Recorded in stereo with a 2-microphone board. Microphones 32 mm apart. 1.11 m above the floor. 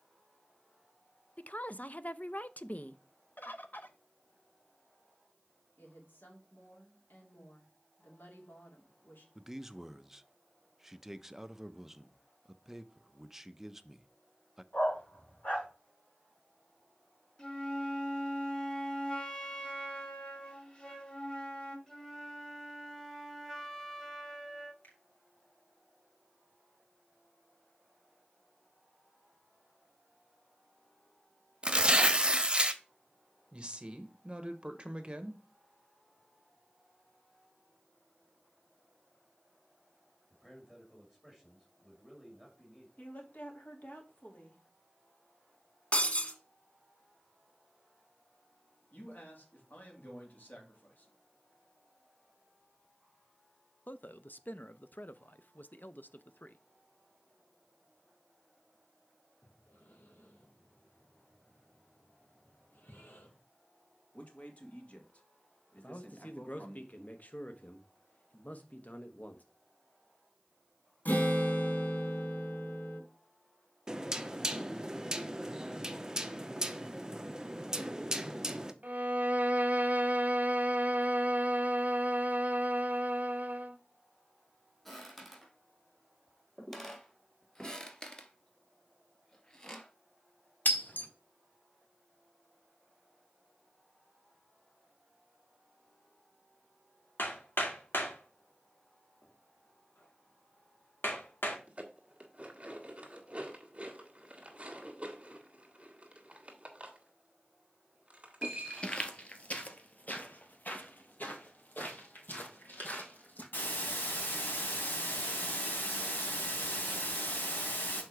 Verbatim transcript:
Because I have every right to be. It had sunk more and more, the muddy bottom which... With these words, she takes out of her bosom a paper which she gives me. I... You see? Nodded Bertram again. Parenthetical expressions would really not be needed. He looked at her doubtfully. You ask if I am going to sacrifice him. Clotho, the spinner of the thread of life, was the eldest of the three. Which way to Egypt? Is I want to see the grosbeak and make sure of him. It must be done at once.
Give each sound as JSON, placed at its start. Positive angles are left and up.
{"t": 1.4, "sound": "a woman speaking", "side_deg": 45, "distance_m": 0.5}
{"t": 3.4, "sound": "a bird", "side_deg": 65, "distance_m": 0.7}
{"t": 5.8, "sound": "a woman speaking", "side_deg": 85, "distance_m": 3.0}
{"t": 9.3, "sound": "a man speaking", "side_deg": -15, "distance_m": 0.5}
{"t": 14.7, "sound": "a dog barking", "side_deg": 50, "distance_m": 3.5}
{"t": 17.4, "sound": "a flute", "side_deg": 30, "distance_m": 1.9}
{"t": 21.9, "sound": "a flute", "side_deg": 10, "distance_m": 1.9}
{"t": 24.8, "sound": "a finger snap", "side_deg": 65, "distance_m": 2.5}
{"t": 31.6, "sound": "tearing paper", "side_deg": -25, "distance_m": 0.8}
{"t": 33.5, "sound": "a woman speaking", "side_deg": -30, "distance_m": 1.2}
{"t": 40.3, "sound": "a man speaking", "side_deg": 15, "distance_m": 2.0}
{"t": 43.0, "sound": "a woman speaking", "side_deg": 55, "distance_m": 2.5}
{"t": 45.9, "sound": "breaking glass", "side_deg": 35, "distance_m": 1.6}
{"t": 48.9, "sound": "a man speaking", "side_deg": 60, "distance_m": 2.5}
{"t": 53.9, "sound": "a man speaking", "side_deg": 65, "distance_m": 0.6}
{"t": 59.4, "sound": "breathing", "side_deg": 80, "distance_m": 2.0}
{"t": 64.1, "sound": "a man speaking", "side_deg": 40, "distance_m": 2.0}
{"t": 65.8, "sound": "a man speaking", "side_deg": 50, "distance_m": 0.8}
{"t": 71.0, "sound": "a guitar", "side_deg": 50, "distance_m": 3.0}
{"t": 73.9, "sound": "knocking", "side_deg": -20, "distance_m": 0.7}
{"t": 78.8, "sound": "a violin", "side_deg": -45, "distance_m": 0.6}
{"t": 84.8, "sound": "footsteps", "side_deg": 10, "distance_m": 3.0}
{"t": 90.7, "sound": "breaking glass", "side_deg": 60, "distance_m": 1.5}
{"t": 97.2, "sound": "hammering", "side_deg": 80, "distance_m": 2.0}
{"t": 101.7, "sound": "dishes clattering", "side_deg": -40, "distance_m": 1.6}
{"t": 108.4, "sound": "footsteps", "side_deg": 25, "distance_m": 1.4}
{"t": 113.5, "sound": "a hiss", "side_deg": 75, "distance_m": 3.0}